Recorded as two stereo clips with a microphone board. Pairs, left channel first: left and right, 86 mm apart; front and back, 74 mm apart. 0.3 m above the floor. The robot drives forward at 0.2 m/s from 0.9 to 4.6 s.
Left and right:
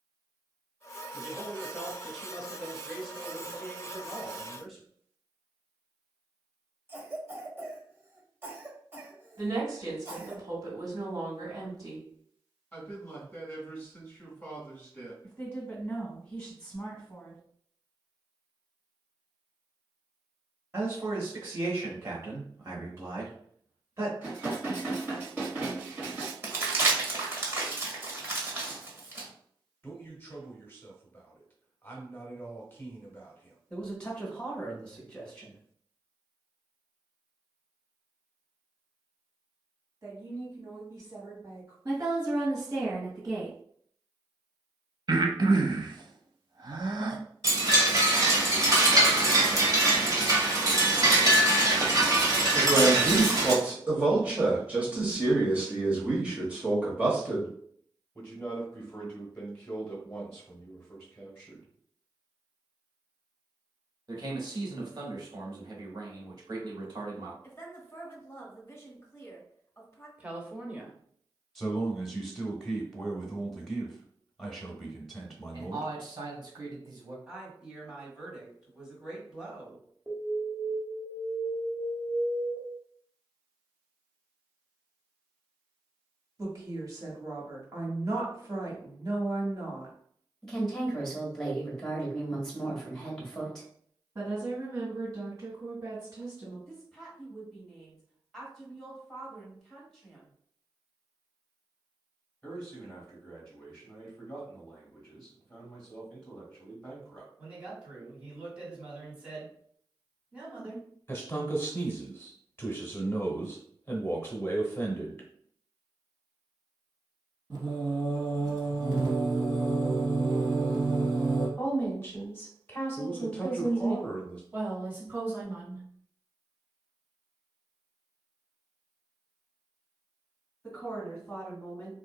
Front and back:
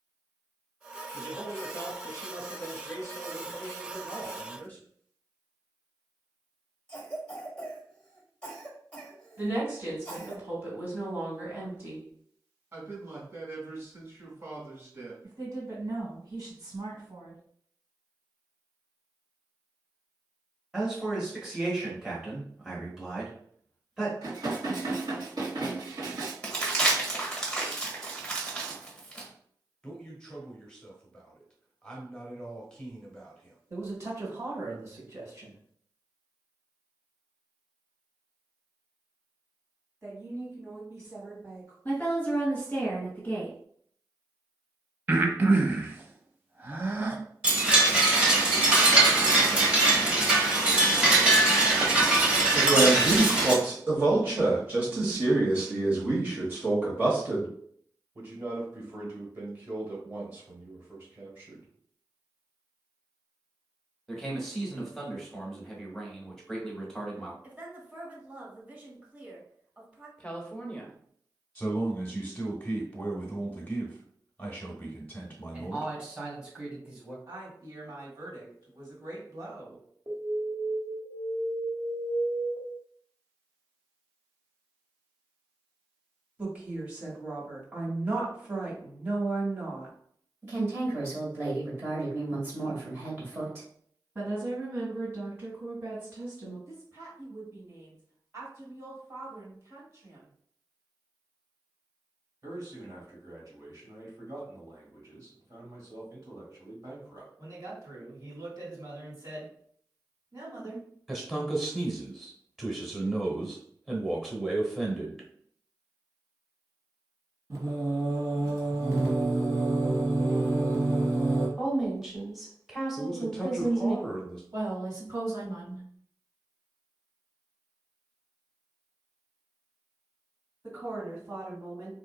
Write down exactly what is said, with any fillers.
Did you hold your thought that she must have been chasing or playing with her doll in the nursery? The next instant, the pulpit was no longer empty. I've been like that ever since your father's death. If they did but know, he should smart for it. As for asphyxiation, Captain, I replied, that... Don't you trouble yourself about it. I'm not at all keen about him. There was a touch of horror in the suggestion. That union can only be severed by a... My fellows are on the stair and at the gate. Well, he spots a vulture just as seriously as we should stalk a bustard. Would you not have preferred to have been killed at once when you were first captured? There came a season of thunderstorms and heavy rain, which greatly retarded my... If then the fervent love, the vision clear, of California. So long as you still keep wherewithal to give, I shall be content, my lord. And awed silence greeted these words. I fear my verdict was a great blow. Look here, said Robert, I'm not frightened. No, I'm not. The cantankerous old lady regarded me once more from head to foot. But as I remembered Doctor Corbett's testimony, this patly would be named after me old father in Cantrim. Very soon after graduation, I had forgotten the languages and found myself intellectually bankrupt. When they got through, he looked at his mother and said, "Now, mother." Kashtanka sneezes, twishes her nose, and walks away offended. All mansions, castles, and prisons. Horror in this. Well, I suppose I mun. The coroner thought a moment.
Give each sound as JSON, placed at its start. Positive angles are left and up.
{"t": 1.1, "sound": "a man speaking", "azimuth_deg": 0, "distance_m": 1.4}
{"t": 6.9, "sound": "a cough", "azimuth_deg": -50, "distance_m": 1.1}
{"t": 9.4, "sound": "a woman speaking", "azimuth_deg": -120, "distance_m": 1.9}
{"t": 12.7, "sound": "a man speaking", "azimuth_deg": 150, "distance_m": 1.7}
{"t": 15.2, "sound": "a woman speaking", "azimuth_deg": 160, "distance_m": 2.0}
{"t": 20.7, "sound": "a man speaking", "azimuth_deg": -100, "distance_m": 1.0}
{"t": 24.2, "sound": "dishes clattering", "azimuth_deg": -160, "distance_m": 2.0}
{"t": 26.4, "sound": "crumpling", "azimuth_deg": -75, "distance_m": 1.3}
{"t": 29.8, "sound": "a man speaking", "azimuth_deg": 65, "distance_m": 1.0}
{"t": 33.7, "sound": "a man speaking", "azimuth_deg": 165, "distance_m": 1.4}
{"t": 40.0, "sound": "a woman speaking", "azimuth_deg": -140, "distance_m": 2.0}
{"t": 41.9, "sound": "a woman speaking", "azimuth_deg": -60, "distance_m": 1.4}
{"t": 45.1, "sound": "breathing", "azimuth_deg": -120, "distance_m": 0.5}
{"t": 47.4, "sound": "a chime", "azimuth_deg": -110, "distance_m": 1.1}
{"t": 52.5, "sound": "a man speaking", "azimuth_deg": -145, "distance_m": 1.0}
{"t": 58.1, "sound": "a man speaking", "azimuth_deg": 150, "distance_m": 1.2}
{"t": 64.1, "sound": "a man speaking", "azimuth_deg": -85, "distance_m": 1.3}
{"t": 67.4, "sound": "a woman speaking", "azimuth_deg": 125, "distance_m": 1.2}
{"t": 70.2, "sound": "a woman speaking", "azimuth_deg": -50, "distance_m": 0.9}
{"t": 71.5, "sound": "a man speaking", "azimuth_deg": 5, "distance_m": 1.0}
{"t": 75.5, "sound": "a man speaking", "azimuth_deg": -105, "distance_m": 1.7}
{"t": 77.3, "sound": "a woman speaking", "azimuth_deg": -175, "distance_m": 1.6}
{"t": 80.1, "sound": "an alarm", "azimuth_deg": -155, "distance_m": 1.3}
{"t": 86.4, "sound": "a woman speaking", "azimuth_deg": -120, "distance_m": 1.4}
{"t": 90.4, "sound": "a woman speaking", "azimuth_deg": 165, "distance_m": 1.6}
{"t": 94.2, "sound": "a woman speaking", "azimuth_deg": -125, "distance_m": 1.9}
{"t": 96.7, "sound": "a woman speaking", "azimuth_deg": 170, "distance_m": 2.0}
{"t": 102.4, "sound": "a man speaking", "azimuth_deg": 170, "distance_m": 1.8}
{"t": 107.4, "sound": "a man speaking", "azimuth_deg": -165, "distance_m": 2.0}
{"t": 111.1, "sound": "a man speaking", "azimuth_deg": 90, "distance_m": 0.9}
{"t": 117.5, "sound": "singing", "azimuth_deg": -135, "distance_m": 1.9}
{"t": 121.6, "sound": "a woman speaking", "azimuth_deg": 95, "distance_m": 1.1}
{"t": 123.0, "sound": "a man speaking", "azimuth_deg": 60, "distance_m": 0.9}
{"t": 124.5, "sound": "a woman speaking", "azimuth_deg": -160, "distance_m": 2.0}
{"t": 130.6, "sound": "a woman speaking", "azimuth_deg": 160, "distance_m": 1.9}